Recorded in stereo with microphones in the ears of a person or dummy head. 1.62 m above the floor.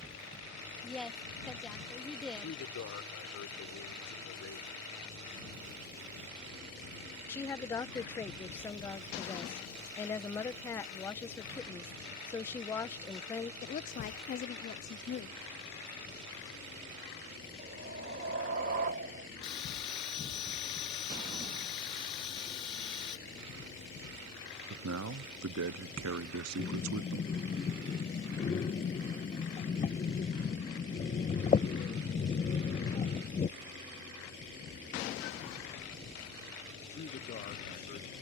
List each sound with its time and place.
0.8 s a woman speaking: centre (ahead or behind)
2.4 s a man speaking: 65° left (ahead or behind)
7.3 s a woman speaking: 15° left (ahead or behind)
13.6 s a woman speaking: 45° left (ahead or behind)
17.6 s a whoosh: 45° right (ahead or behind)
19.4 s a bell: 30° left (ahead or behind)
24.7 s a man speaking: 85° right
26.6 s breathing: 30° left (ahead or behind)
36.9 s a man speaking: 45° left (ahead or behind)